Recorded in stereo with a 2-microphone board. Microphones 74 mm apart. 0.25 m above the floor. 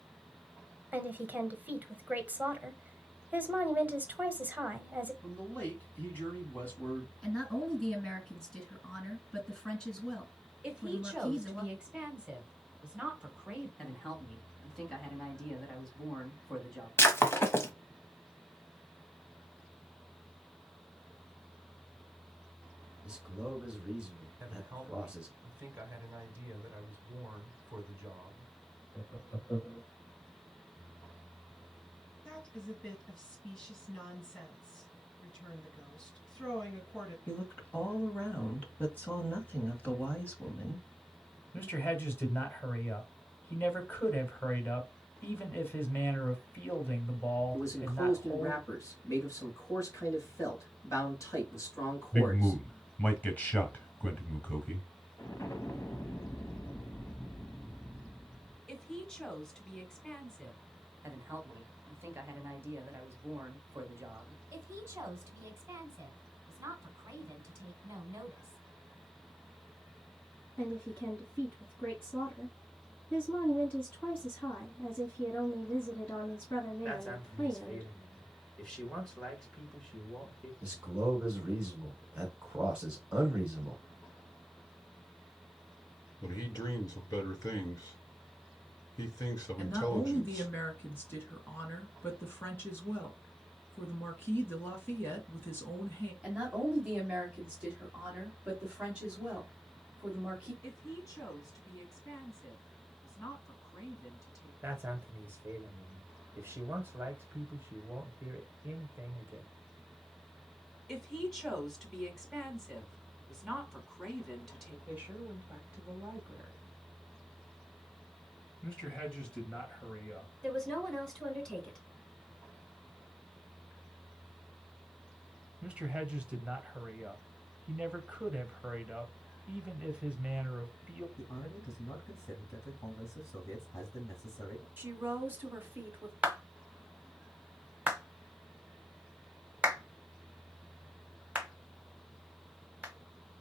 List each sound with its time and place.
0.9 s a woman speaking: 25° right (ahead or behind), 1.0 m
5.2 s a man speaking: 25° left (ahead or behind), 2.5 m
7.2 s a woman speaking: 10° left (ahead or behind), 3.5 m
10.6 s a woman speaking: 15° right (ahead or behind), 1.3 m
13.8 s a woman speaking: 10° left (ahead or behind), 2 m
17.0 s breaking glass: 35° left (ahead or behind), 1.0 m
23.0 s a man speaking: 10° right (ahead or behind), 1.6 m
24.4 s a woman speaking: 25° right (ahead or behind), 1.9 m
28.9 s laughter: 40° left (ahead or behind), 3 m
32.2 s a woman speaking: 15° left (ahead or behind), 3.5 m
37.3 s a woman speaking: 25° left (ahead or behind), 2 m
41.5 s a man speaking: 30° left (ahead or behind), 1.5 m
47.5 s a man speaking: 45° left (ahead or behind), 3 m
52.1 s a man speaking: 20° left (ahead or behind), 1.7 m
55.2 s an explosion: 40° left (ahead or behind), 0.8 m
58.7 s a woman speaking: 5° left (ahead or behind), 1.4 m
61.0 s a woman speaking: 35° right (ahead or behind), 1.4 m
64.5 s a woman speaking: 35° right (ahead or behind), 1.8 m
70.6 s a woman speaking: 25° left (ahead or behind), 3 m
76.8 s a man speaking: 10° left (ahead or behind), 2.5 m
80.6 s a man speaking: 15° right (ahead or behind), 1.3 m
86.2 s a man speaking: 55° left (ahead or behind), 3 m
89.6 s a woman speaking: 30° left (ahead or behind), 2.5 m
96.2 s a woman speaking: 15° right (ahead or behind), 1.8 m
100.6 s a woman speaking: 50° left (ahead or behind), 3 m
104.6 s a man speaking: 30° right (ahead or behind), 1.1 m
110.9 s a woman speaking: 5° left (ahead or behind), 2.5 m
114.9 s a woman speaking: 20° right (ahead or behind), 1.7 m
118.6 s a man speaking: 15° left (ahead or behind), 3.5 m
120.4 s a woman speaking: 10° left (ahead or behind), 2.5 m
125.6 s a man speaking: 15° right (ahead or behind), 1.0 m
131.2 s a man speaking: 45° left (ahead or behind), 2.5 m
134.8 s a woman speaking: 25° right (ahead or behind), 1.5 m
136.2 s a clap: 20° right (ahead or behind), 1.2 m